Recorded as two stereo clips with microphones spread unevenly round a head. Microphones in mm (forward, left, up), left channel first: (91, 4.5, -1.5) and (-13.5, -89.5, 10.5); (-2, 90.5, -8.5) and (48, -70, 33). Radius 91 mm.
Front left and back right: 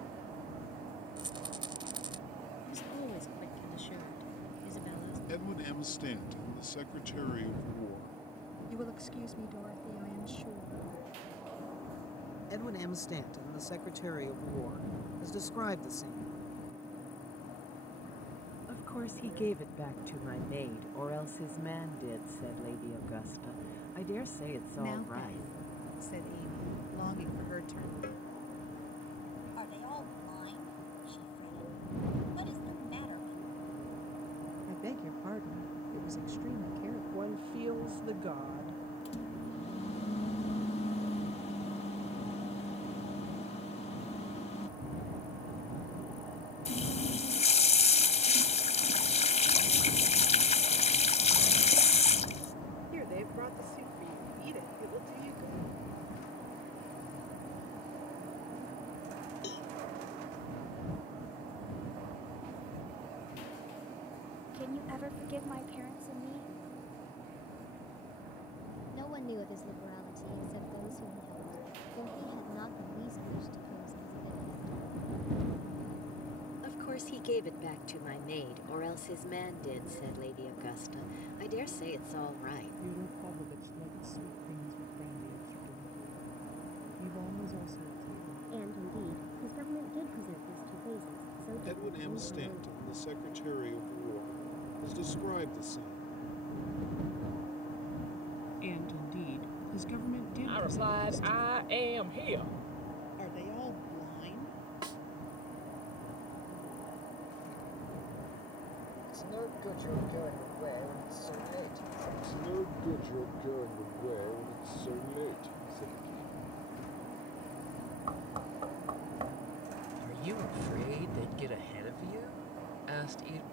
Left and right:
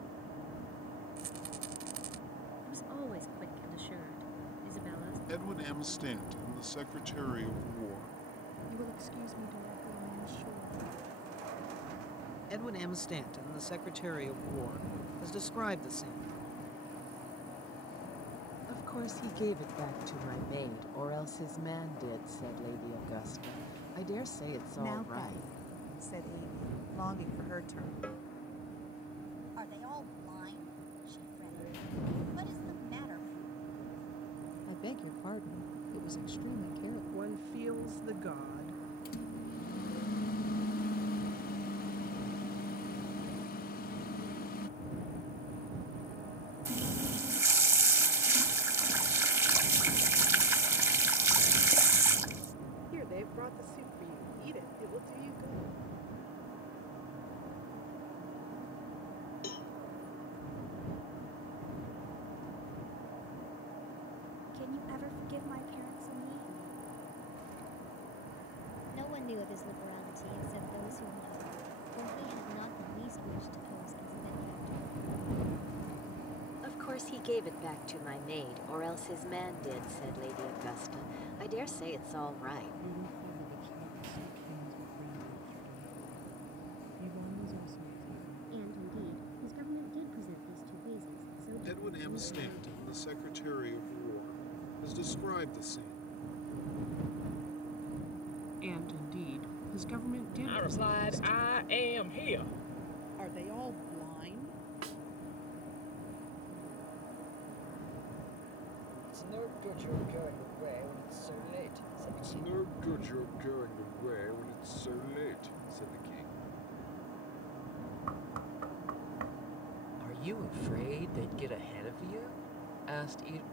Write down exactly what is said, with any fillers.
He's always quick for the shirt. Isabella's. Edwin M. Stent, I'm the Secretary of War. You will excuse me, Dorothy, I am sure. Edwin M. Stanton, the Secretary of War, has described the scene. Of course he gave it back to my maid, or else his man did, said Lady Augusta. I dare say it's all now right, then, said Amy, longing for her turn. Are they all blind? She fretted. What is the matter with them? I beg your pardon. It was extremely careless. One feels the god. Can you ever forgive my parents and me? No one knew of his liberality except those who wanted it, for he had not the least wish to close Isabella. Of course he gave it back to my maid, or else his man did, said Lady Augusta. I dare say it's all right. You don't follow the sweet things we friend yesterday. Yvonne was also taken. And indeed, his government did present these two vases. So Edwin M. Stanton, the Secretary of War, has described the scene. And indeed, his government did. I replied, I am here. Are they all blind? It's no good you're going away when it's so late. It's no good you're going away when it's so late, said the king. Are you afraid they'd get ahead of you? Asked Edith.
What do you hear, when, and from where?
1.2 s a rattle: 80° right
2.7 s a woman speaking: 5° left
5.3 s a man speaking: 25° left
8.7 s a woman speaking: 45° right
12.5 s a man speaking: 60° left
18.7 s a woman speaking: 100° left
24.8 s a woman speaking: 40° left
28.0 s a cowbell: 25° left
29.6 s a woman speaking: 10° right
34.7 s a woman speaking: 150° left
37.1 s a woman speaking: 90° right
39.0 s a microwave: 95° left
46.6 s a running tap: straight ahead
52.9 s a woman speaking: 125° right
59.4 s a cowbell: 70° left
64.5 s a woman speaking: 55° right
68.9 s a woman speaking: 95° left
76.6 s a woman speaking: 25° left
82.8 s a woman speaking: 70° right
88.5 s a woman speaking: 60° right
91.7 s a man speaking: 90° left
98.6 s a woman speaking: 10° left
100.5 s a woman speaking: 160° left
103.2 s a woman speaking: 10° left
104.8 s a snare drum: 80° right
109.1 s a man speaking: 20° right
112.2 s a man speaking: 105° left
118.1 s knocking: 85° right
120.0 s a woman speaking: 165° right